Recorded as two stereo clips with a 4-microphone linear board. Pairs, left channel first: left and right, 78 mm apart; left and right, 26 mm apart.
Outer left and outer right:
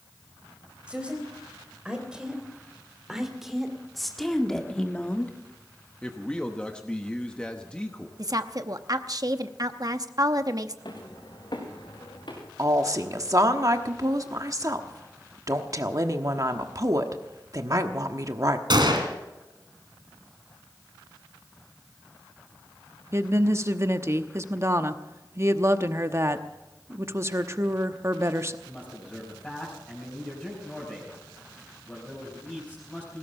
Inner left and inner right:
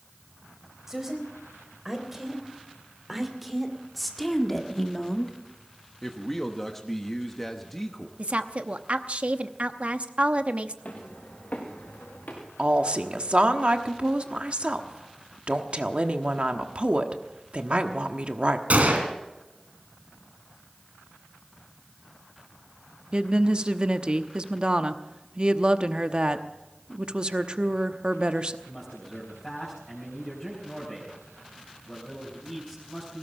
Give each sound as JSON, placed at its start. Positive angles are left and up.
{"t": 0.9, "sound": "a woman speaking", "side_deg": -15, "distance_m": 4.0}
{"t": 6.0, "sound": "a man speaking", "side_deg": 10, "distance_m": 1.1}
{"t": 8.2, "sound": "a woman speaking", "side_deg": -50, "distance_m": 0.8}
{"t": 10.8, "sound": "footsteps", "side_deg": 65, "distance_m": 4.0}
{"t": 12.6, "sound": "a woman speaking", "side_deg": -45, "distance_m": 1.2}
{"t": 18.7, "sound": "a gunshot", "side_deg": -70, "distance_m": 2.5}
{"t": 23.1, "sound": "a woman speaking", "side_deg": -35, "distance_m": 0.9}
{"t": 28.7, "sound": "a man speaking", "side_deg": 10, "distance_m": 4.5}